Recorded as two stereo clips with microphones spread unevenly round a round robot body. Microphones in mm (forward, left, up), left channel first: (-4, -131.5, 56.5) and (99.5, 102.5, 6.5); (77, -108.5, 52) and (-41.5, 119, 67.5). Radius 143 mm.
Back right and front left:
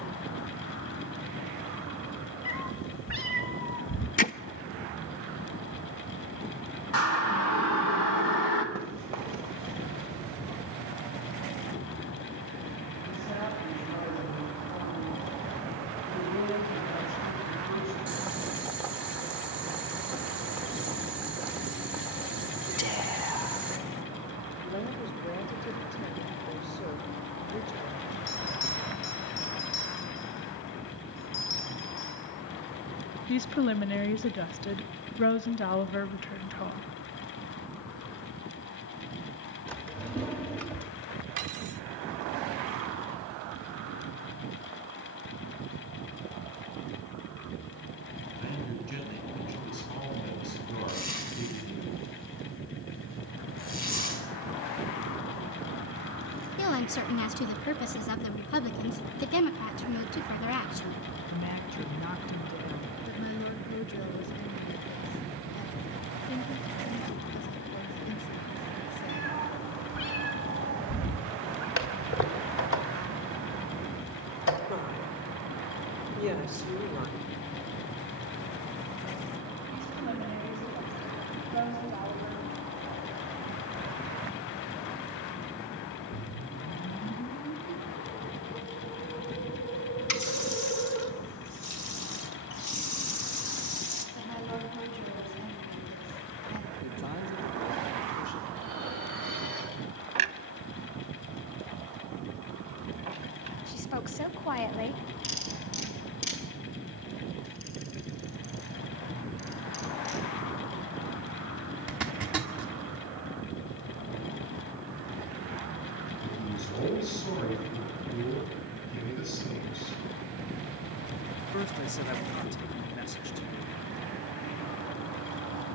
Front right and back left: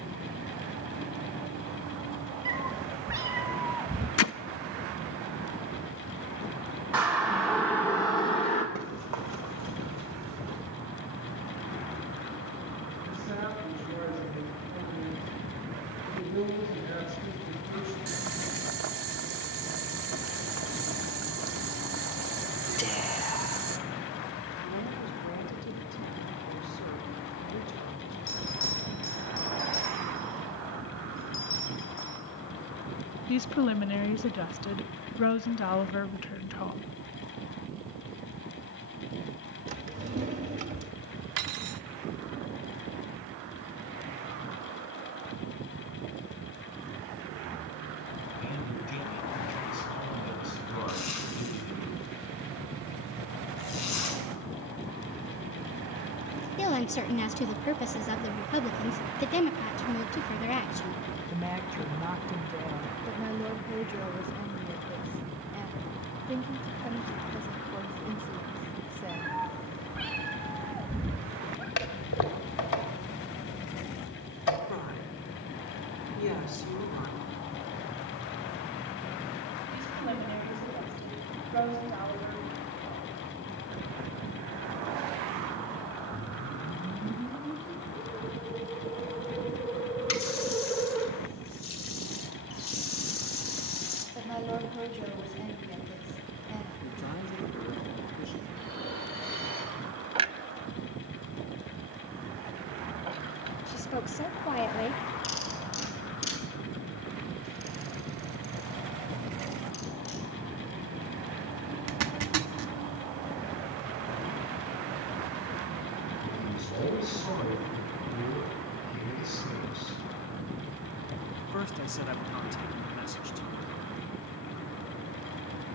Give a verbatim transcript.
These preliminaries adjusted, Rose and Oliver returned home. Still uncertain as to the purposes of the Republicans, the Democrats moved to further action. The magter knocked him down. But my Lord Pedro was angry at this, and, thinking to punish his cousin for his insolence, said, Right. Yes, you were right. These preliminaries adjusted, Rose and Oliver spoke so quietly. He was always sorry for the poor, hated slaves. First I said I would not take any message to you.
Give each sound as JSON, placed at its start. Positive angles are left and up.
{"t": 2.5, "sound": "a cat meowing", "azimuth_deg": -170, "distance_m": 1.1}
{"t": 4.2, "sound": "hammering", "azimuth_deg": -50, "distance_m": 0.8}
{"t": 6.9, "sound": "a siren", "azimuth_deg": -160, "distance_m": 4.5}
{"t": 8.8, "sound": "running footsteps", "azimuth_deg": 140, "distance_m": 5.0}
{"t": 13.1, "sound": "a woman speaking", "azimuth_deg": 175, "distance_m": 5.0}
{"t": 18.1, "sound": "boiling", "azimuth_deg": 145, "distance_m": 1.7}
{"t": 22.8, "sound": "whispering", "azimuth_deg": -125, "distance_m": 1.6}
{"t": 24.6, "sound": "a woman speaking", "azimuth_deg": -60, "distance_m": 1.7}
{"t": 28.3, "sound": "a bell", "azimuth_deg": -110, "distance_m": 7.5}
{"t": 33.3, "sound": "a woman speaking", "azimuth_deg": -65, "distance_m": 0.6}
{"t": 39.7, "sound": "a drawer", "azimuth_deg": 170, "distance_m": 0.8}
{"t": 41.4, "sound": "cutlery clinking", "azimuth_deg": 135, "distance_m": 1.1}
{"t": 48.3, "sound": "a man speaking", "azimuth_deg": -60, "distance_m": 8.5}
{"t": 50.9, "sound": "a zipper", "azimuth_deg": -55, "distance_m": 4.5}
{"t": 56.6, "sound": "a woman speaking", "azimuth_deg": -105, "distance_m": 0.9}
{"t": 61.3, "sound": "a woman speaking", "azimuth_deg": -160, "distance_m": 0.8}
{"t": 63.1, "sound": "a woman speaking", "azimuth_deg": -160, "distance_m": 1.1}
{"t": 69.1, "sound": "a cat meowing", "azimuth_deg": -150, "distance_m": 1.9}
{"t": 71.8, "sound": "a toilet flushing", "azimuth_deg": -75, "distance_m": 2.5}
{"t": 74.7, "sound": "a woman speaking", "azimuth_deg": -65, "distance_m": 2.5}
{"t": 79.7, "sound": "a woman speaking", "azimuth_deg": 140, "distance_m": 5.5}
{"t": 86.1, "sound": "a whoosh", "azimuth_deg": -150, "distance_m": 2.5}
{"t": 90.1, "sound": "a running tap", "azimuth_deg": -100, "distance_m": 2.5}
{"t": 94.2, "sound": "a woman speaking", "azimuth_deg": -150, "distance_m": 6.0}
{"t": 96.8, "sound": "a man speaking", "azimuth_deg": -100, "distance_m": 1.5}
{"t": 98.5, "sound": "dishes clattering", "azimuth_deg": -120, "distance_m": 10.0}
{"t": 100.2, "sound": "a clunk", "azimuth_deg": 60, "distance_m": 1.0}
{"t": 103.7, "sound": "a woman speaking", "azimuth_deg": -125, "distance_m": 0.9}
{"t": 105.2, "sound": "cutlery clinking", "azimuth_deg": -105, "distance_m": 4.0}
{"t": 111.9, "sound": "a zipper", "azimuth_deg": 150, "distance_m": 1.4}
{"t": 116.2, "sound": "a man speaking", "azimuth_deg": -65, "distance_m": 9.5}
{"t": 121.3, "sound": "a man speaking", "azimuth_deg": -60, "distance_m": 0.8}